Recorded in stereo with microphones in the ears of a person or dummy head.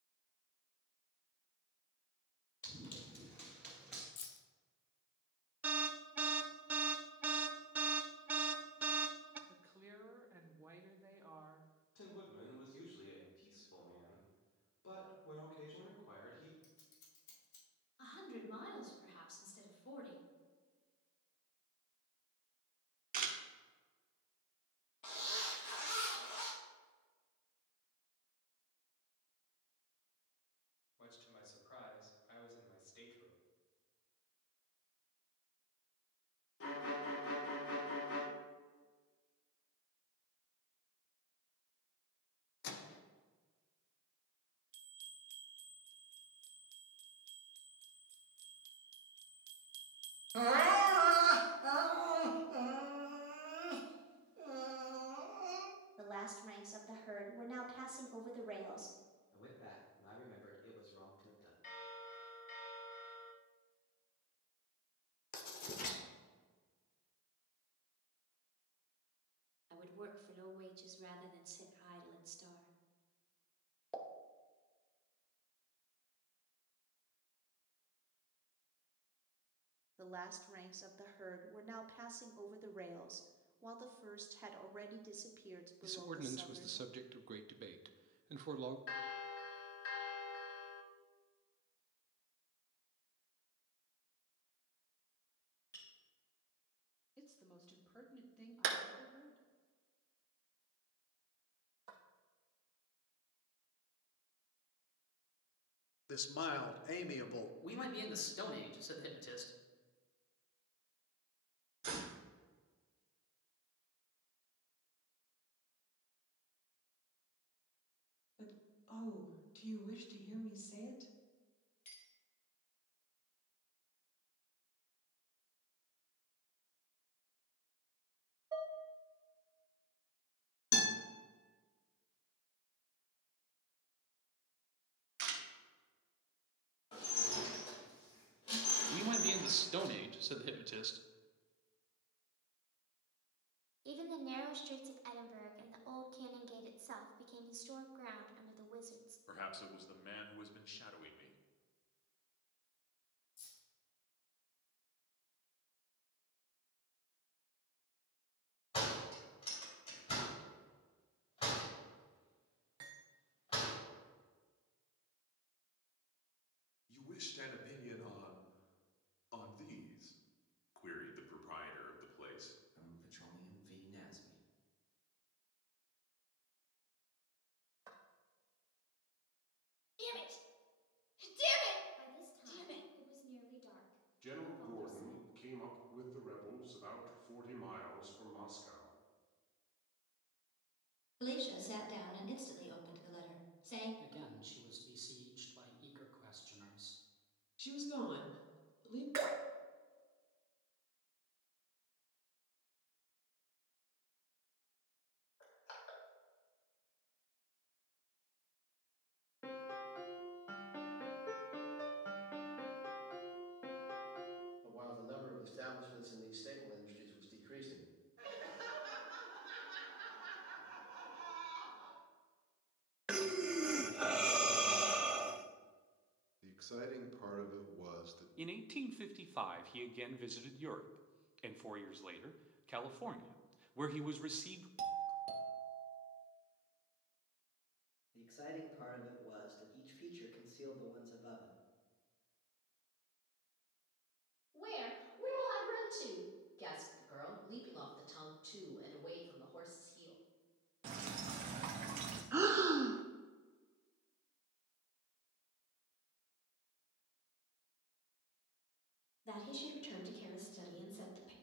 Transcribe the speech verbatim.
The clearer and whiter they are. Tin Woodman was usually a peaceful man, but when occasion required, he. A hundred miles, perhaps, instead of forty. Much to my surprise, I was in my stateroom. The last ranks of the herd were now passing over the rails. And with that, I remembered it was wrong to have done. I would work for low wages rather than sit idle and starve. The last ranks of the herd were now passing over the rails, while the first had already disappeared below the This ordinance was the subject of great debate, and for long... It's the most impertinent thing I've ever heard. This mild, amiable... We might be in the Stone Age, said the hypnotist. But, oh, do you wish to hear me say it? We might be in the Stone Age, said the hypnotist. Even the narrow streets of Edinburgh and the old Cannon Gate itself became historic ground under the wizards. Perhaps it was the man who has been shadowing me. You wished an opinion on... on these? Queried the proprietor of the place. From Petroleum v. Nasby. Damn it! Damn it! By this time, Damn it. it was nearly dark. General Gordon came up with the rebels about forty miles from Moscow. Felicia sat down and instantly opened the letter, saying... Again, she was besieged by eager questioners. She was gone. Leave... While the number of establishments in the staple industries was decreasing, the exciting part of it was that in eighteen fifty-five he again visited Europe, and four years later, California, where he was received. The exciting part of it was that each feature concealed the ones above it. Where? Where'll I run to? Gasped the girl, leaping off the tongue to and away from the horse's heel. That he should return to Kara's study and set the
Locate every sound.
2.6 s running footsteps: 20° left (ahead or behind), 2 m; by 4.1 s 5° right (ahead or behind), 1.6 m
4.2 s keys jangling: 30° left (ahead or behind), 0.6 m
5.6 s an alarm: 5° right (ahead or behind), 0.5 m
9.5 s a woman speaking: 10° right (ahead or behind), 0.9 m
11.9 s a man speaking: 75° left (ahead or behind), 1.7 m
16.6 s scissors: 70° left (ahead or behind), 3 m
18.0 s a woman speaking: 60° left (ahead or behind), 2.5 m
23.1 s a camera shutter: 45° right (ahead or behind), 0.7 m
25.0 s a zipper: 25° left (ahead or behind), 0.9 m
31.0 s a man speaking: 60° left (ahead or behind), 3 m
36.6 s a violin: 65° left (ahead or behind), 1.1 m
42.6 s a microwave: 60° left (ahead or behind), 0.7 m
44.7 s a bell: 65° right (ahead or behind), 0.6 m
50.3 s crying: 40° right (ahead or behind), 1.1 m
56.0 s a woman speaking: centre (ahead or behind), 2.5 m
59.3 s a man speaking: 55° left (ahead or behind), 1.5 m
61.6 s a bell: 40° left (ahead or behind), 1.0 m
65.3 s writing: 50° left (ahead or behind), 0.9 m
69.7 s a woman speaking: 50° right (ahead or behind), 1.3 m
73.9 s a pop: 5° left (ahead or behind), 0.9 m
80.0 s a woman speaking: 15° right (ahead or behind), 0.6 m
85.8 s a man speaking: 45° right (ahead or behind), 0.5 m
88.9 s a bell: 70° left (ahead or behind), 0.6 m
95.7 s tapping: 15° left (ahead or behind), 2 m
97.2 s a woman speaking: 10° left (ahead or behind), 1.0 m
98.6 s a clap: 70° right (ahead or behind), 1.1 m
101.9 s footsteps: 25° right (ahead or behind), 1.7 m
106.1 s a man speaking: 65° left (ahead or behind), 0.6 m
107.6 s a man speaking: 55° left (ahead or behind), 1.1 m
111.8 s a door slam: 40° right (ahead or behind), 1.8 m
118.4 s a woman speaking: 40° left (ahead or behind), 1.9 m
121.8 s a clink: 30° left (ahead or behind), 0.8 m
128.5 s dishes clattering: 15° right (ahead or behind), 1.0 m
130.7 s a guitar: 65° left (ahead or behind), 2.5 m
135.2 s a camera shutter: 60° right (ahead or behind), 1.1 m
136.9 s dishes clattering: 25° left (ahead or behind), 1.0 m
138.9 s a man speaking: 35° right (ahead or behind), 0.6 m
143.8 s a woman speaking: 55° right (ahead or behind), 1.0 m
149.3 s a man speaking: 50° left (ahead or behind), 0.9 m
153.4 s keys jangling: 70° left (ahead or behind), 3 m
158.7 s a door slam: 30° left (ahead or behind), 3 m
162.8 s cutlery clinking: 20° right (ahead or behind), 0.6 m
166.9 s a man speaking: 55° left (ahead or behind), 1.3 m
172.8 s a man speaking: 70° left (ahead or behind), 3 m
177.9 s footsteps: 25° right (ahead or behind), 1.9 m
180.0 s a shout: 30° left (ahead or behind), 1.8 m
182.0 s a woman speaking: 85° left, 2.5 m
184.2 s a man speaking: centre (ahead or behind), 2.5 m
191.2 s a woman speaking: 35° left (ahead or behind), 2.5 m
194.0 s a man speaking: 20° right (ahead or behind), 1.3 m
197.6 s a woman speaking: 35° left (ahead or behind), 2.5 m
199.1 s dripping: 15° right (ahead or behind), 2.5 m
205.4 s crushing: 55° left (ahead or behind), 2.5 m
209.4 s a piano: 10° left (ahead or behind), 0.6 m
214.6 s a man speaking: 10° right (ahead or behind), 2.5 m
218.2 s laughter: 55° right (ahead or behind), 2.5 m
223.1 s breathing: 5° right (ahead or behind), 0.5 m
226.4 s a man speaking: 60° right (ahead or behind), 0.9 m
228.4 s a man speaking: 10° right (ahead or behind), 0.5 m
234.8 s a doorbell: 45° right (ahead or behind), 0.9 m
238.1 s a man speaking: 50° left (ahead or behind), 2.5 m
244.5 s a woman speaking: 20° left (ahead or behind), 1.7 m
250.8 s dripping: 30° right (ahead or behind), 0.5 m
252.3 s breathing: 15° right (ahead or behind), 0.5 m
259.2 s a woman speaking: 35° left (ahead or behind), 2.5 m